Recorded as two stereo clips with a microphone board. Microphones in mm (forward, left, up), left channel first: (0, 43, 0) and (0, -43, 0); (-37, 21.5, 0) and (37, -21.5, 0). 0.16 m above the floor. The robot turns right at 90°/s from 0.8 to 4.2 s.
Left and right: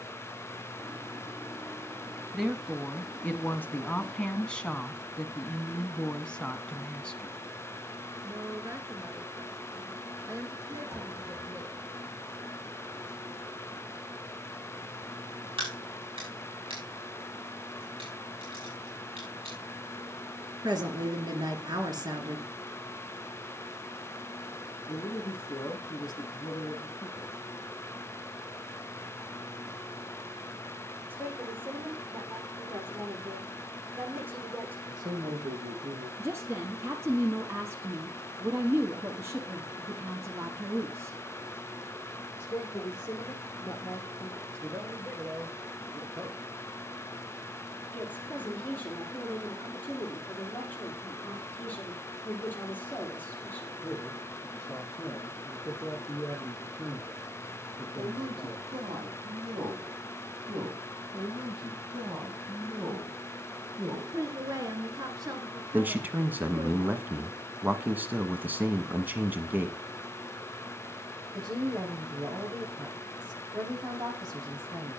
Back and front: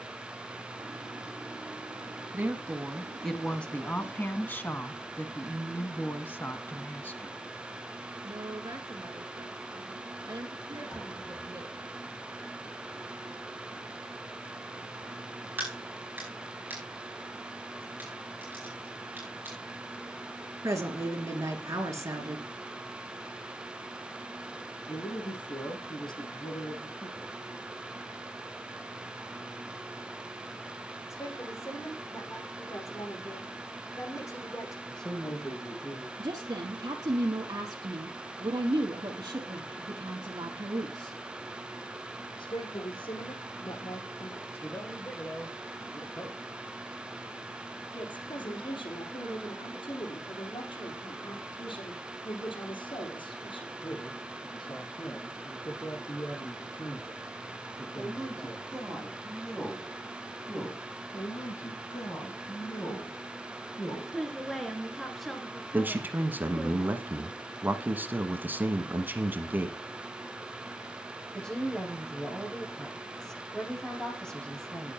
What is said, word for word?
Therefore, it was the offhand shot that the Indian boy sought to master. No, that's another question. And he attempted it later. Presently, the midnight hour sounded. A little before, he was the commander of the people. Just then, Captain Nemo asked me what I knew about the ship of the Count de la Perouse. Its presentation afforded an opportunity for the lecturing and affectation with which I was so astonished. Later, I saw flames and took off the Adams and turned to. Oh my God, no! No! Oh my God, no! No! Put it away on the top shelf of a Then she turned suddenly and left me, walking still with the same unchanging gait. The team led him through all the apartments, where he found officers and slaves.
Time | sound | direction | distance
2.3 | a woman speaking | 20° right | 1.2 m
8.2 | a woman speaking | 55° right | 2 m
10.9 | an explosion | 140° right | 9 m
15.6 | a crack | 100° right | 5.5 m
20.6 | a woman speaking | 70° right | 3 m
24.9 | a man speaking | 135° left | 3 m
31.1 | a woman speaking | 155° right | 7.5 m
34.9 | a man speaking | 130° right | 8.5 m
36.2 | a woman speaking | 40° right | 1.6 m
42.4 | a woman speaking | 150° left | 3 m
44.5 | a man speaking | 150° right | 4 m
47.9 | a woman speaking | 160° left | 4.5 m
53.8 | a man speaking | 170° left | 3 m
58.0 | a man speaking | 120° right | 7.5 m
61.1 | a man speaking | 160° right | 6 m
63.9 | a woman speaking | 120° right | 2 m
65.7 | a man speaking | 55° right | 1.2 m
71.3 | a woman speaking | 130° right | 7 m